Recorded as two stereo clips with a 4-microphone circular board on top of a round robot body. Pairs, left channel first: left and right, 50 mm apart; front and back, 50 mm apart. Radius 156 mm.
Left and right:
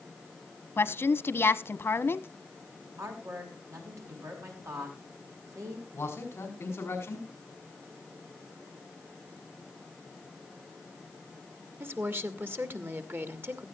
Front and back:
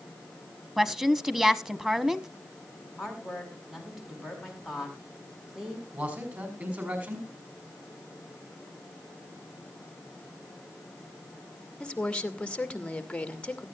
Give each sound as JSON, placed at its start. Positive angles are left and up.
{"t": 0.8, "sound": "a woman speaking", "azimuth_deg": 100, "distance_m": 1.3}
{"t": 3.0, "sound": "a woman speaking", "azimuth_deg": -100, "distance_m": 5.5}
{"t": 5.9, "sound": "a man speaking", "azimuth_deg": 130, "distance_m": 4.0}
{"t": 11.8, "sound": "a woman speaking", "azimuth_deg": -65, "distance_m": 1.7}